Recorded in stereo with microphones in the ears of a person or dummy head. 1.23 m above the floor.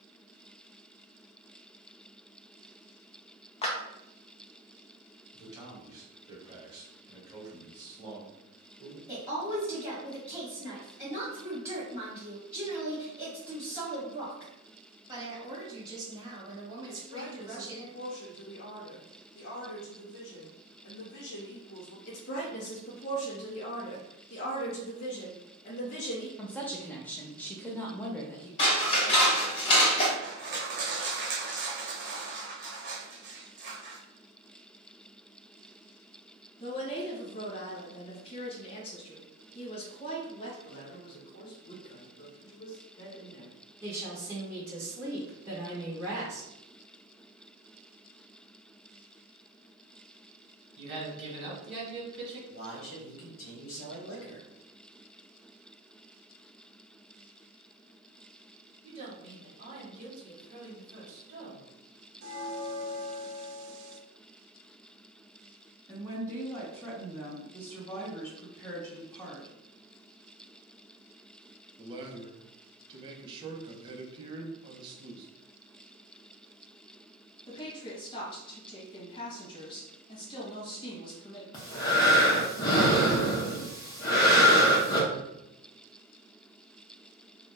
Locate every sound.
3.6 s a clap: 35° left (ahead or behind), 0.5 m
5.3 s a man speaking: 25° right (ahead or behind), 1.4 m
9.1 s a woman speaking: 15° right (ahead or behind), 1.5 m
15.1 s a woman speaking: 25° right (ahead or behind), 1.1 m
16.9 s a woman speaking: 70° left (ahead or behind), 0.7 m
22.1 s a woman speaking: 40° left (ahead or behind), 0.5 m
26.4 s a woman speaking: 10° left (ahead or behind), 0.6 m
28.6 s scissors: 30° left (ahead or behind), 1.1 m
30.2 s crushing: 50° right (ahead or behind), 0.7 m
36.6 s a woman speaking: 30° left (ahead or behind), 1.1 m
40.6 s a man speaking: 25° left (ahead or behind), 1.0 m
43.8 s a woman speaking: 15° right (ahead or behind), 1.3 m
50.8 s a man speaking: 35° right (ahead or behind), 1.6 m
52.5 s a man speaking: 70° left (ahead or behind), 0.9 m
58.8 s a woman speaking: 50° right (ahead or behind), 1.3 m
62.2 s a bell: 70° right (ahead or behind), 0.6 m
65.9 s a woman speaking: 10° left (ahead or behind), 1.7 m
71.8 s a man speaking: 30° right (ahead or behind), 0.6 m
77.5 s a woman speaking: 25° left (ahead or behind), 1.2 m
81.5 s breathing: 20° left (ahead or behind), 0.8 m